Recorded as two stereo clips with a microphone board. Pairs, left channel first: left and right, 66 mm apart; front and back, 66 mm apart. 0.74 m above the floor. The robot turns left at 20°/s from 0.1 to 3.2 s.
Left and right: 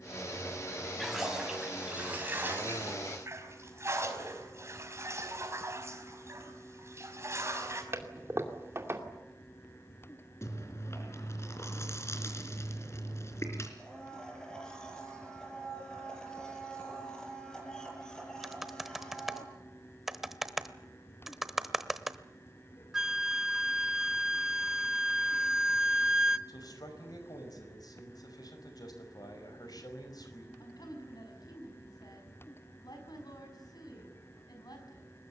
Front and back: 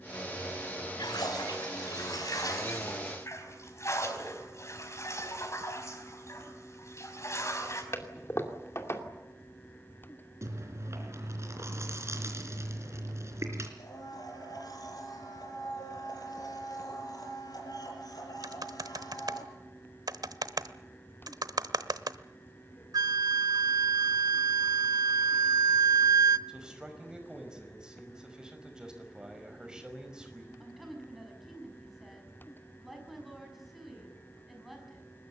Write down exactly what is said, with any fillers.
So striking a coincidence seemed sufficient to justify a Herschelian sweep. On coming to another kingdom, he said, like my lord Sui, and left it.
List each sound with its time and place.
1.0 s a splash: straight ahead, 4.5 m; by 7.8 s 45° right, 4.5 m
7.9 s a toilet flushing: 45° right, 2.5 m
10.4 s chewing: 135° left, 3.5 m
13.8 s a blender: 10° left, 6 m
18.4 s typing on a keyboard: 175° right, 0.9 m
22.9 s a flute: 170° right, 0.7 m
26.5 s a man speaking: 100° left, 5 m
30.6 s a woman speaking: 90° left, 6 m